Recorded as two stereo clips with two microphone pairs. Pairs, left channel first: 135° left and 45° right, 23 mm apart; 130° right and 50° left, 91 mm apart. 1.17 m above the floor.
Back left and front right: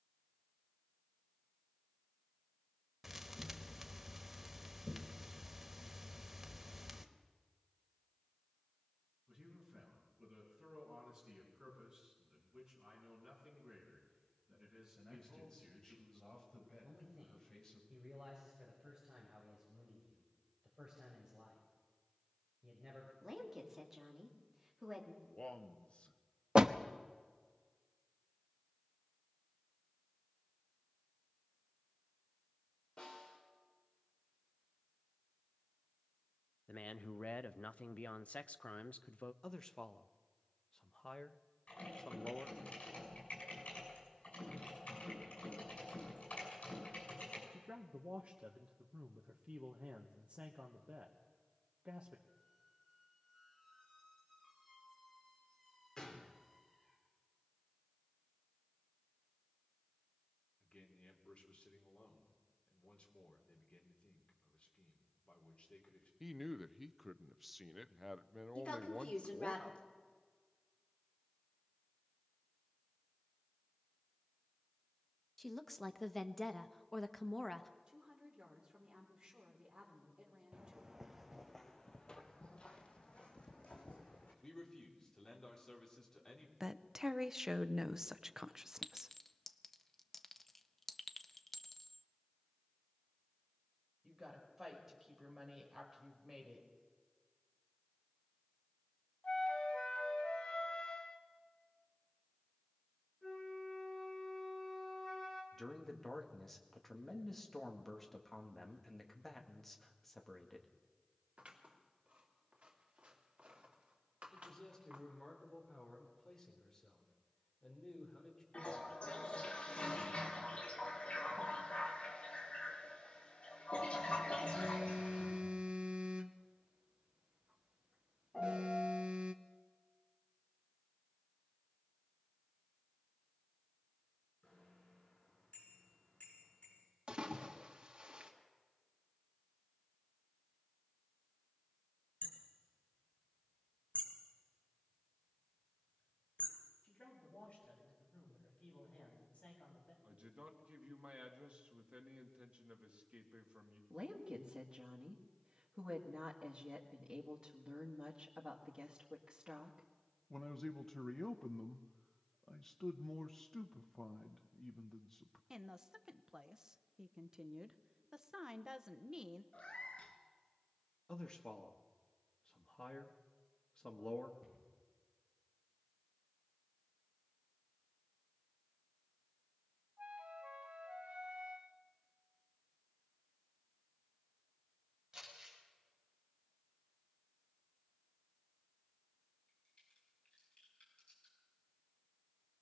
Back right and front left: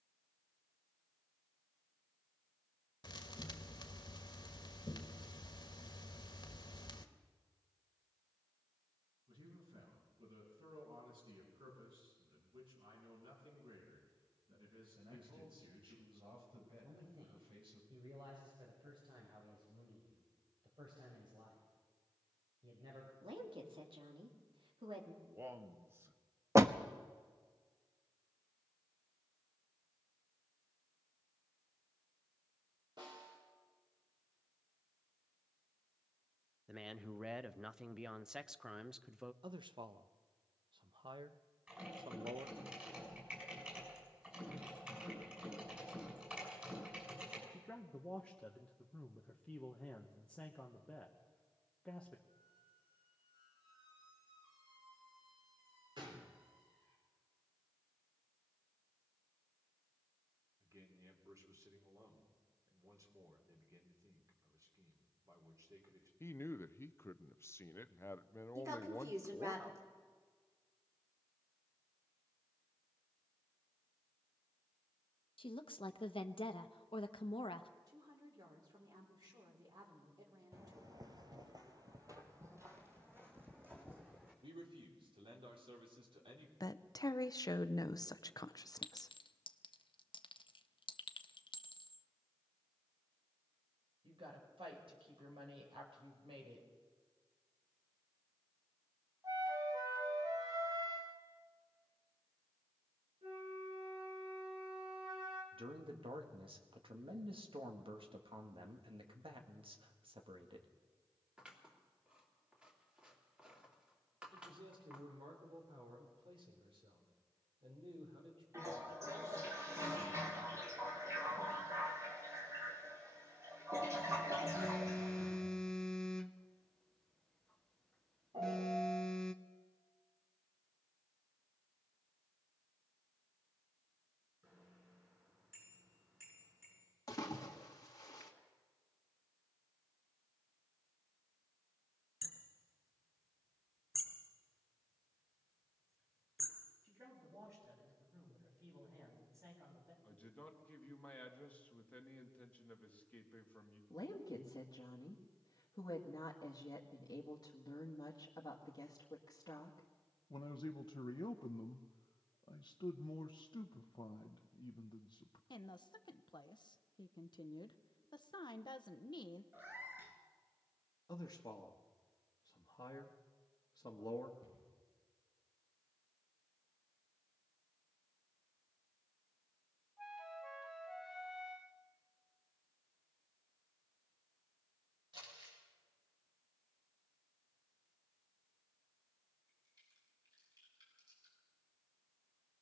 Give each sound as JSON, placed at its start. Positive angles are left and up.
{"t": 3.0, "sound": "a thud", "azimuth_deg": -115, "distance_m": 1.3}
{"t": 9.3, "sound": "a man speaking", "azimuth_deg": 25, "distance_m": 9.0}
{"t": 15.0, "sound": "a man speaking", "azimuth_deg": 75, "distance_m": 7.5}
{"t": 16.8, "sound": "a man speaking", "azimuth_deg": 20, "distance_m": 5.0}
{"t": 23.2, "sound": "a woman speaking", "azimuth_deg": 30, "distance_m": 2.5}
{"t": 25.2, "sound": "a man speaking", "azimuth_deg": 115, "distance_m": 1.4}
{"t": 26.6, "sound": "a door slam", "azimuth_deg": 0, "distance_m": 0.7}
{"t": 33.0, "sound": "a snare drum", "azimuth_deg": 85, "distance_m": 5.5}
{"t": 36.7, "sound": "a man speaking", "azimuth_deg": 135, "distance_m": 0.6}
{"t": 39.4, "sound": "a man speaking", "azimuth_deg": 80, "distance_m": 0.7}
{"t": 41.7, "sound": "typing on a keyboard", "azimuth_deg": 125, "distance_m": 6.0}
{"t": 47.5, "sound": "a man speaking", "azimuth_deg": -50, "distance_m": 1.2}
{"t": 52.3, "sound": "a squeak", "azimuth_deg": 60, "distance_m": 6.5}
{"t": 56.0, "sound": "a gunshot", "azimuth_deg": 80, "distance_m": 3.5}
{"t": 60.6, "sound": "a man speaking", "azimuth_deg": 105, "distance_m": 3.5}
{"t": 66.2, "sound": "a man speaking", "azimuth_deg": -110, "distance_m": 0.6}
{"t": 68.5, "sound": "a woman speaking", "azimuth_deg": 105, "distance_m": 3.0}
{"t": 75.4, "sound": "a woman speaking", "azimuth_deg": -140, "distance_m": 0.9}
{"t": 77.9, "sound": "a woman speaking", "azimuth_deg": 10, "distance_m": 4.5}
{"t": 80.5, "sound": "footsteps", "azimuth_deg": 5, "distance_m": 1.9}
{"t": 84.4, "sound": "a man speaking", "azimuth_deg": 70, "distance_m": 3.5}
{"t": 86.6, "sound": "a woman speaking", "azimuth_deg": -100, "distance_m": 0.8}
{"t": 88.8, "sound": "a clink", "azimuth_deg": -145, "distance_m": 0.7}
{"t": 94.0, "sound": "a woman speaking", "azimuth_deg": 35, "distance_m": 5.0}
{"t": 99.2, "sound": "a flute", "azimuth_deg": 100, "distance_m": 1.7}
{"t": 103.2, "sound": "a flute", "azimuth_deg": 60, "distance_m": 7.0}
{"t": 105.5, "sound": "a man speaking", "azimuth_deg": 60, "distance_m": 2.0}
{"t": 111.4, "sound": "scissors", "azimuth_deg": -25, "distance_m": 3.0}
{"t": 114.3, "sound": "a man speaking", "azimuth_deg": 70, "distance_m": 3.5}
{"t": 118.5, "sound": "a toilet flushing", "azimuth_deg": 110, "distance_m": 3.5}
{"t": 124.5, "sound": "a phone buzzing", "azimuth_deg": -50, "distance_m": 0.8}
{"t": 128.3, "sound": "a piano", "azimuth_deg": 65, "distance_m": 9.0}
{"t": 134.4, "sound": "a bicycle bell", "azimuth_deg": 115, "distance_m": 9.5}
{"t": 137.1, "sound": "a splash", "azimuth_deg": -80, "distance_m": 2.5}
{"t": 142.2, "sound": "hammering", "azimuth_deg": 140, "distance_m": 3.5}
{"t": 146.8, "sound": "a man speaking", "azimuth_deg": 110, "distance_m": 8.0}
{"t": 150.0, "sound": "a man speaking", "azimuth_deg": -55, "distance_m": 2.5}
{"t": 153.9, "sound": "a woman speaking", "azimuth_deg": -85, "distance_m": 1.7}
{"t": 160.3, "sound": "a man speaking", "azimuth_deg": -145, "distance_m": 0.8}
{"t": 165.5, "sound": "a woman speaking", "azimuth_deg": -100, "distance_m": 0.8}
{"t": 169.5, "sound": "a cat meowing", "azimuth_deg": 115, "distance_m": 3.0}
{"t": 171.1, "sound": "a man speaking", "azimuth_deg": -175, "distance_m": 1.1}
{"t": 174.4, "sound": "a cupboard door", "azimuth_deg": 30, "distance_m": 9.5}
{"t": 180.0, "sound": "a flute", "azimuth_deg": -35, "distance_m": 1.3}
{"t": 185.1, "sound": "crumpling", "azimuth_deg": 25, "distance_m": 7.0}
{"t": 189.5, "sound": "a crack", "azimuth_deg": 95, "distance_m": 6.5}